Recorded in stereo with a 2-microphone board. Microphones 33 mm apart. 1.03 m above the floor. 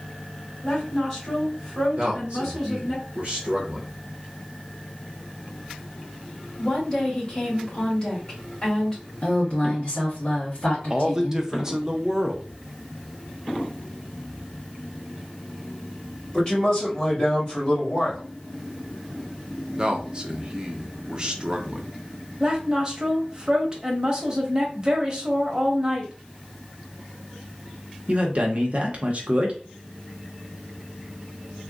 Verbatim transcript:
Left nostril, throat, no, and muscles he, of neck. We're struggling. One day he came upon deck, and... Oh, blind self-love, thought to all the difference in the world. But you mustn't lie down for a little while. No, said he, we're struggling. Left nostril, throat, and muscles of neck very sore all night. You have done me that much good.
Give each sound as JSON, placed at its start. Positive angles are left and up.
{"t": 0.6, "sound": "a woman speaking", "side_deg": 5, "distance_m": 1.7}
{"t": 2.0, "sound": "a man speaking", "side_deg": -40, "distance_m": 0.7}
{"t": 6.6, "sound": "a woman speaking", "side_deg": 25, "distance_m": 1.7}
{"t": 9.2, "sound": "a woman speaking", "side_deg": 35, "distance_m": 1.7}
{"t": 10.9, "sound": "a man speaking", "side_deg": -20, "distance_m": 0.5}
{"t": 16.3, "sound": "a man speaking", "side_deg": 25, "distance_m": 2.0}
{"t": 19.8, "sound": "a man speaking", "side_deg": -30, "distance_m": 0.6}
{"t": 22.4, "sound": "a woman speaking", "side_deg": -30, "distance_m": 0.9}
{"t": 28.1, "sound": "a man speaking", "side_deg": -50, "distance_m": 0.7}